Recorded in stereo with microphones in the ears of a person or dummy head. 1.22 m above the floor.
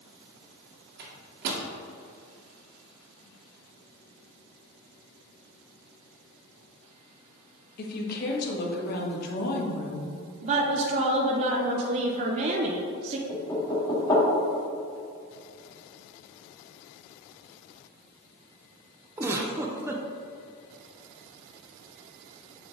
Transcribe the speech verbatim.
If you care to look around the drawing room... But Estrella would not want to leave her mammy. See?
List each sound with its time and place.
1.0 s a microwave: 60° right (ahead or behind), 1.7 m
7.8 s a woman speaking: 55° left (ahead or behind), 1.3 m
10.4 s a woman speaking: 30° right (ahead or behind), 0.5 m
13.3 s knocking: 20° left (ahead or behind), 2.5 m
19.2 s a giggle: 15° right (ahead or behind), 0.6 m